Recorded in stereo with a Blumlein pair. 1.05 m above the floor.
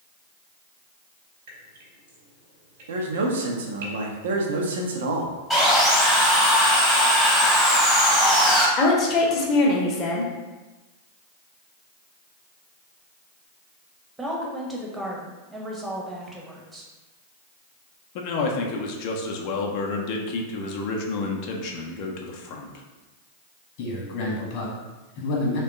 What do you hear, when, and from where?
1.5 s dripping: 55° right, 1.2 m
2.9 s a man speaking: 60° right, 0.6 m
5.5 s sawing: 5° left, 0.8 m
8.8 s a woman speaking: 30° left, 0.8 m
14.2 s a woman speaking: 10° right, 0.8 m
18.1 s a man speaking: 45° left, 0.5 m
23.8 s a man speaking: 45° left, 1.2 m